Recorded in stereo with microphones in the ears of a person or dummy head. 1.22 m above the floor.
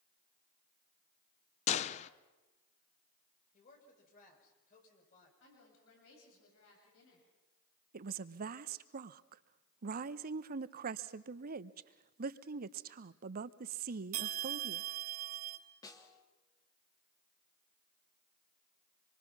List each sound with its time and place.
1.7 s a gunshot: 35° left (ahead or behind), 0.7 m
3.5 s a man speaking: 45° left (ahead or behind), 6 m
5.4 s a woman speaking: 80° left, 7.5 m
7.9 s a woman speaking: 45° right (ahead or behind), 0.7 m
14.1 s a bell: 55° right (ahead or behind), 2.5 m
15.8 s a snare drum: 15° left (ahead or behind), 2.5 m